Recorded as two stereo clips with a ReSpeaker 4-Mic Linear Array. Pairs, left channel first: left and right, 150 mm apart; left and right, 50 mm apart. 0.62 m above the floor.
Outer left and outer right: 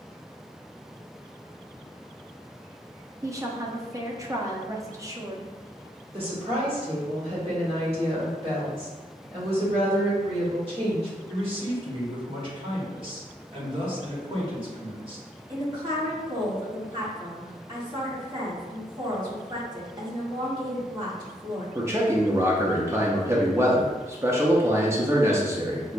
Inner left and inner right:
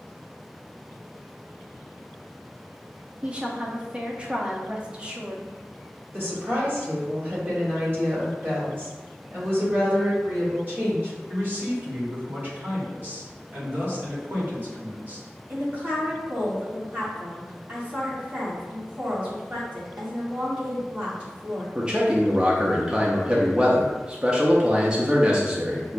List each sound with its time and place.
3.2 s a woman speaking: 20° right (ahead or behind), 0.6 m
6.1 s a woman speaking: 40° right (ahead or behind), 1.8 m
11.3 s a man speaking: 35° right (ahead or behind), 1.6 m
15.5 s a woman speaking: 30° right (ahead or behind), 1.6 m
21.8 s a man speaking: 20° right (ahead or behind), 0.6 m